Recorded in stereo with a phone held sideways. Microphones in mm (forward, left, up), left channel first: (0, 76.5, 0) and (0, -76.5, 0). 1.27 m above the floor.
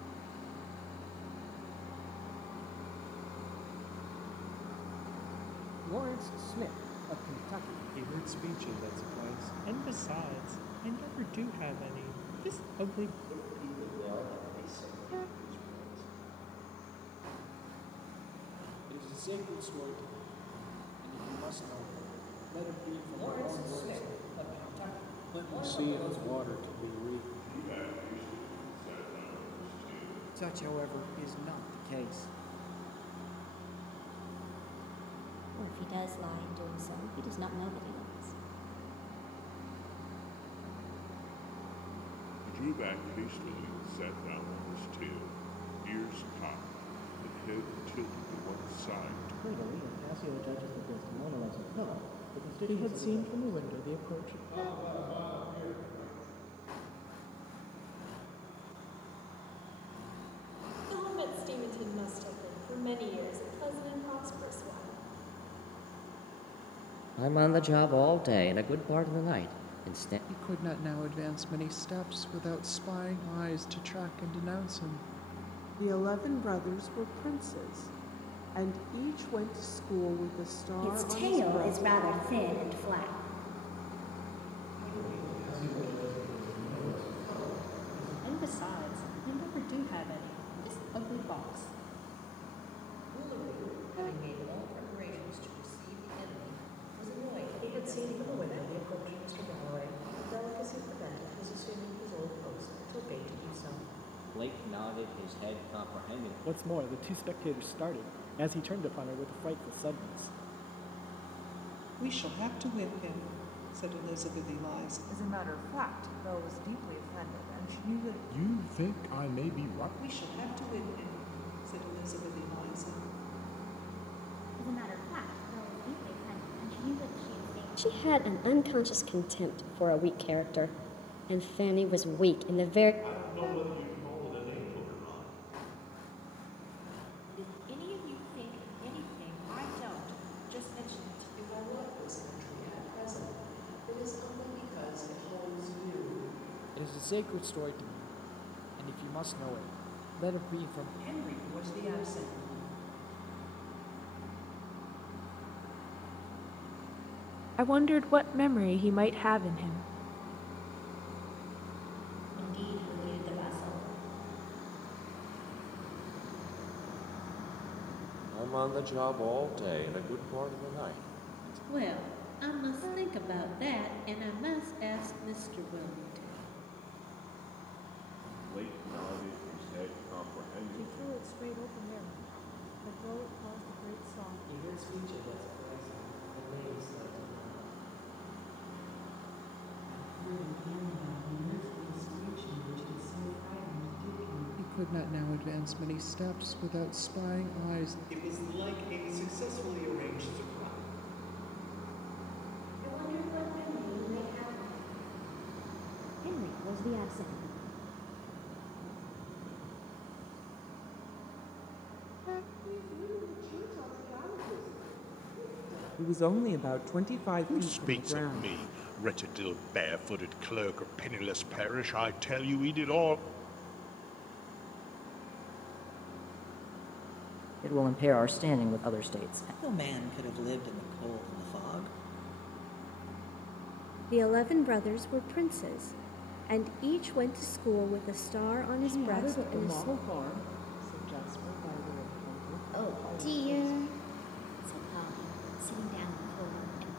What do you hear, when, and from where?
5.8 s a man speaking: 25° right (ahead or behind), 0.6 m
8.0 s a man speaking: 65° right (ahead or behind), 1.2 m
9.7 s a woman speaking: 55° right (ahead or behind), 1.0 m
13.3 s a man speaking: 55° right (ahead or behind), 5.5 m
18.9 s a man speaking: 35° right (ahead or behind), 3.5 m
23.1 s a man speaking: 45° left (ahead or behind), 6 m
25.3 s a man speaking: 25° left (ahead or behind), 2 m
27.3 s a man speaking: 65° left (ahead or behind), 7 m
30.4 s a man speaking: 75° left (ahead or behind), 1.2 m
35.5 s a woman speaking: 40° right (ahead or behind), 2 m
42.5 s a man speaking: 65° left (ahead or behind), 1.1 m
49.4 s a man speaking: 75° right (ahead or behind), 1.7 m
52.7 s a woman speaking: 30° left (ahead or behind), 1.2 m
54.5 s a man speaking: 65° left (ahead or behind), 5 m
60.9 s a woman speaking: 40° right (ahead or behind), 4 m
67.2 s a man speaking: 85° left, 0.5 m
70.3 s a woman speaking: 5° right (ahead or behind), 0.8 m
75.8 s a woman speaking: 25° left (ahead or behind), 1.1 m
80.8 s a woman speaking: 75° right (ahead or behind), 2.5 m
84.8 s a man speaking: 65° left (ahead or behind), 10 m
88.2 s a woman speaking: 30° left (ahead or behind), 2.5 m
93.0 s a woman speaking: 75° right (ahead or behind), 5.5 m
97.6 s a woman speaking: 15° right (ahead or behind), 5.5 m
104.3 s a man speaking: 35° right (ahead or behind), 1.6 m
106.5 s a man speaking: 10° right (ahead or behind), 0.6 m
112.0 s a woman speaking: 50° right (ahead or behind), 2.5 m
115.1 s a woman speaking: 20° right (ahead or behind), 1.8 m
118.3 s a man speaking: 45° left (ahead or behind), 1.0 m
120.0 s a woman speaking: 65° left (ahead or behind), 3.5 m
124.6 s a woman speaking: 10° left (ahead or behind), 2.5 m
127.8 s a woman speaking: 40° left (ahead or behind), 0.7 m
133.0 s a man speaking: 40° left (ahead or behind), 6 m
137.3 s a woman speaking: 10° left (ahead or behind), 4 m
141.4 s a woman speaking: 85° left, 6.5 m
146.8 s a man speaking: 30° left (ahead or behind), 0.9 m
151.0 s a woman speaking: 5° left (ahead or behind), 5.5 m
157.6 s a woman speaking: 10° right (ahead or behind), 0.5 m
162.4 s a woman speaking: 55° left (ahead or behind), 7 m
168.3 s a man speaking: 30° right (ahead or behind), 1.4 m
171.7 s a woman speaking: 85° right, 2 m
178.5 s a man speaking: 15° right (ahead or behind), 2 m
180.7 s a woman speaking: 15° left (ahead or behind), 0.9 m
184.5 s a man speaking: 30° right (ahead or behind), 4 m
189.9 s a woman speaking: 50° right (ahead or behind), 8.5 m
194.6 s a woman speaking: 70° right (ahead or behind), 1.0 m
198.1 s a man speaking: 60° right (ahead or behind), 5.5 m
202.8 s a woman speaking: 75° right (ahead or behind), 5 m
206.2 s a woman speaking: 50° right (ahead or behind), 1.0 m
212.7 s a woman speaking: 35° right (ahead or behind), 3.5 m
216.0 s a woman speaking: 20° left (ahead or behind), 0.9 m
217.5 s a man speaking: 5° right (ahead or behind), 0.6 m
227.6 s a man speaking: 10° left (ahead or behind), 0.5 m
229.6 s a man speaking: 45° left (ahead or behind), 1.6 m
234.1 s a woman speaking: 70° left (ahead or behind), 0.6 m
238.8 s a woman speaking: 40° left (ahead or behind), 1.4 m
242.7 s a woman speaking: 60° left (ahead or behind), 1.8 m